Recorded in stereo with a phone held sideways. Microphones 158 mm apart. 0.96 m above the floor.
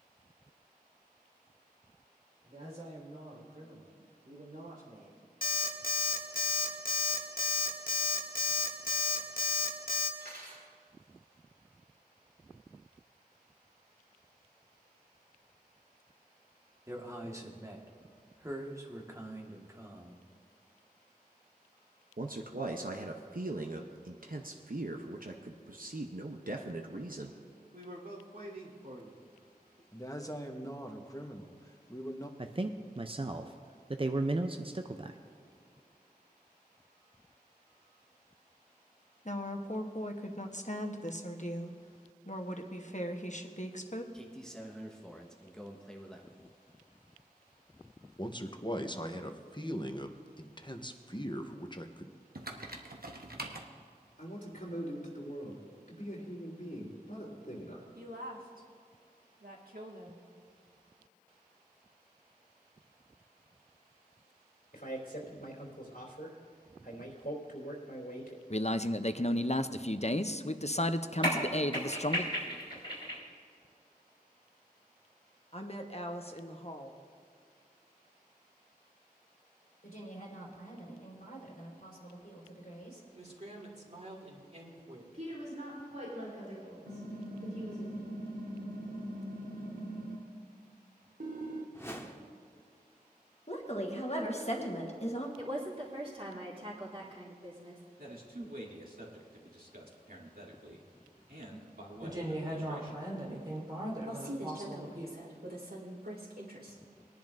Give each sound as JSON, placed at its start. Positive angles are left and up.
{"t": 2.4, "sound": "a man speaking", "side_deg": -45, "distance_m": 4.0}
{"t": 5.4, "sound": "an alarm clock", "side_deg": 65, "distance_m": 1.3}
{"t": 10.2, "sound": "cutlery clinking", "side_deg": -70, "distance_m": 3.0}
{"t": 16.9, "sound": "a man speaking", "side_deg": -20, "distance_m": 1.6}
{"t": 22.2, "sound": "a man speaking", "side_deg": -65, "distance_m": 0.7}
{"t": 27.7, "sound": "a man speaking", "side_deg": -80, "distance_m": 3.0}
{"t": 29.9, "sound": "a man speaking", "side_deg": 20, "distance_m": 1.0}
{"t": 32.4, "sound": "a man speaking", "side_deg": -35, "distance_m": 0.5}
{"t": 39.2, "sound": "a woman speaking", "side_deg": 50, "distance_m": 1.0}
{"t": 44.1, "sound": "a man speaking", "side_deg": 5, "distance_m": 1.1}
{"t": 48.2, "sound": "a man speaking", "side_deg": 30, "distance_m": 0.8}
{"t": 52.4, "sound": "typing on a keyboard", "side_deg": -75, "distance_m": 1.1}
{"t": 54.2, "sound": "a man speaking", "side_deg": 55, "distance_m": 3.5}
{"t": 58.0, "sound": "a woman speaking", "side_deg": -70, "distance_m": 1.8}
{"t": 64.7, "sound": "a man speaking", "side_deg": 60, "distance_m": 3.5}
{"t": 68.5, "sound": "a man speaking", "side_deg": 45, "distance_m": 0.5}
{"t": 71.2, "sound": "a crack", "side_deg": 35, "distance_m": 4.0}
{"t": 75.5, "sound": "a woman speaking", "side_deg": 40, "distance_m": 1.1}
{"t": 79.8, "sound": "a woman speaking", "side_deg": 55, "distance_m": 4.5}
{"t": 83.2, "sound": "a man speaking", "side_deg": -45, "distance_m": 2.5}
{"t": 85.1, "sound": "a woman speaking", "side_deg": -50, "distance_m": 3.5}
{"t": 86.9, "sound": "typing on a keyboard", "side_deg": -65, "distance_m": 1.1}
{"t": 91.7, "sound": "a whoosh", "side_deg": 15, "distance_m": 0.9}
{"t": 93.5, "sound": "a woman speaking", "side_deg": 45, "distance_m": 1.2}
{"t": 95.4, "sound": "a woman speaking", "side_deg": -35, "distance_m": 2.5}
{"t": 98.0, "sound": "a man speaking", "side_deg": -70, "distance_m": 2.5}
{"t": 102.0, "sound": "a woman speaking", "side_deg": -25, "distance_m": 4.0}
{"t": 104.1, "sound": "a woman speaking", "side_deg": -80, "distance_m": 3.5}